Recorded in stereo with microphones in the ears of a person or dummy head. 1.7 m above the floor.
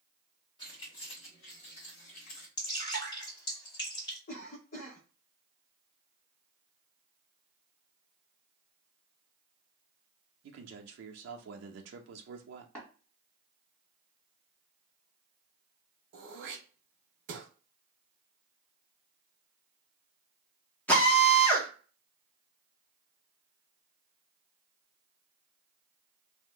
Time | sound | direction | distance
0.6 | keys jangling | 25° left (ahead or behind) | 1.8 m
2.6 | dripping | 25° left (ahead or behind) | 1.7 m
4.3 | a cough | 50° left (ahead or behind) | 1.0 m
10.4 | a man speaking | 70° right (ahead or behind) | 0.7 m
12.8 | tapping | 10° left (ahead or behind) | 1.8 m
16.1 | throat clearing | 55° right (ahead or behind) | 1.1 m
20.9 | a drill | 10° left (ahead or behind) | 0.9 m